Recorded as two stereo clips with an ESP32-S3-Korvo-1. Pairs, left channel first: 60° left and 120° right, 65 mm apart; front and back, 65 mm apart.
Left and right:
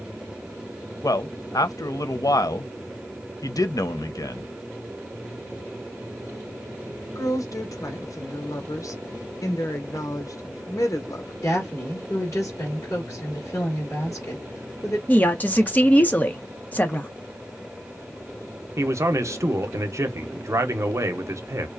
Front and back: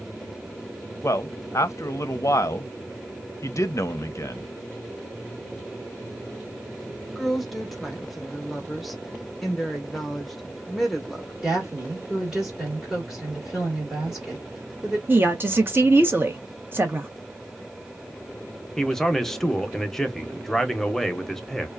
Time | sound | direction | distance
1.0 | a man speaking | 40° left | 0.5 m
7.2 | a woman speaking | 90° left | 1.0 m
11.4 | a woman speaking | 100° left | 1.5 m
15.1 | a woman speaking | 125° left | 0.8 m
18.8 | a man speaking | 85° right | 0.5 m